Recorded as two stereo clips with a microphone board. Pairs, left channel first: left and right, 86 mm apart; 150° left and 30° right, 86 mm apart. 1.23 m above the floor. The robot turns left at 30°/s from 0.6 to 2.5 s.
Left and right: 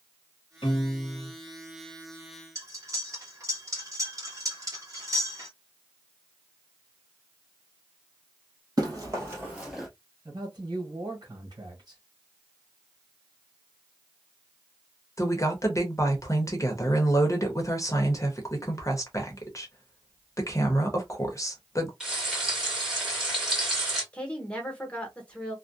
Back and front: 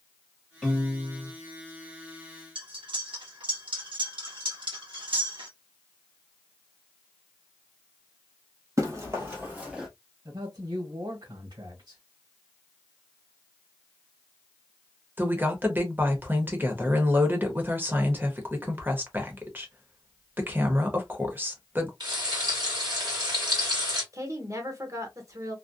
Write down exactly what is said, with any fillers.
About the new war contract. So we got the big biplane together and loaded it with our scientifically compressed baggage. The camera, of course. The Katie never forgot the thrill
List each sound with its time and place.
0.6 s a piano: 65° left, 1.1 m; by 1.3 s 45° left, 1.1 m
2.5 s cutlery clinking: 40° right, 1.2 m
8.8 s running footsteps: 65° right, 1.9 m; by 9.9 s 15° left, 1.2 m
10.2 s a man speaking: 60° right, 1.5 m
15.2 s a woman speaking: 35° left, 0.8 m
22.0 s frying: 10° right, 1.4 m
24.1 s a woman speaking: 15° left, 1.0 m